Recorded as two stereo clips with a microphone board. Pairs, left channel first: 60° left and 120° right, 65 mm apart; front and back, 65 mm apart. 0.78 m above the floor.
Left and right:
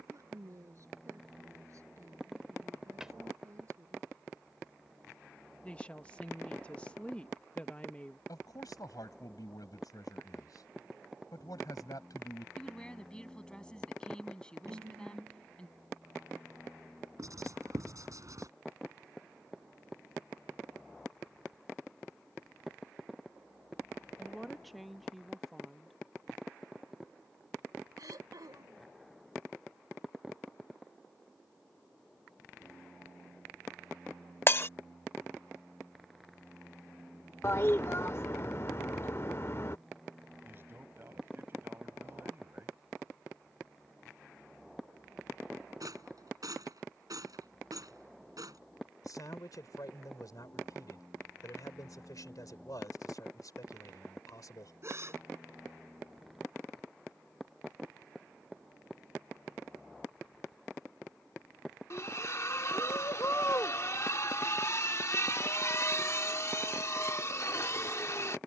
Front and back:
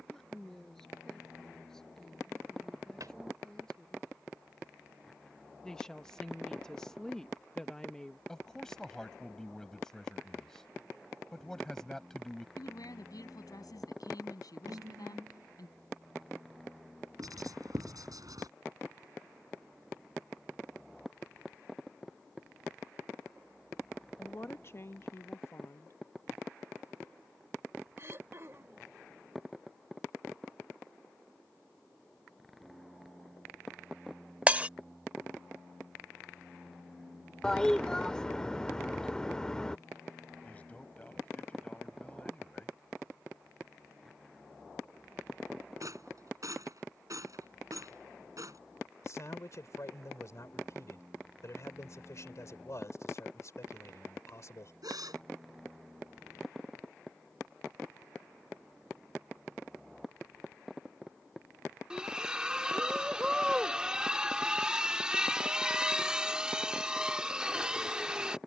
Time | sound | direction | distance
0.1 | a woman speaking | 85° right | ?
3.0 | a cupboard door | 160° left | ?
5.6 | a woman speaking | 60° left | ?
8.3 | a man speaking | 85° left | ?
12.6 | a woman speaking | 15° right | ?
14.7 | a snare drum | 160° right | ?
17.2 | writing | 155° right | ?
24.2 | a woman speaking | 30° right | ?
28.0 | throat clearing | 135° right | ?
34.5 | breaking glass | 115° left | ?
37.4 | a toilet flushing | 75° left | ?
40.4 | a man speaking | 65° right | ?
45.8 | a rattle | 145° right | ?
49.0 | a man speaking | 40° left | ?
54.8 | a gasp | 165° right | ?
61.9 | a splash | 105° left | ?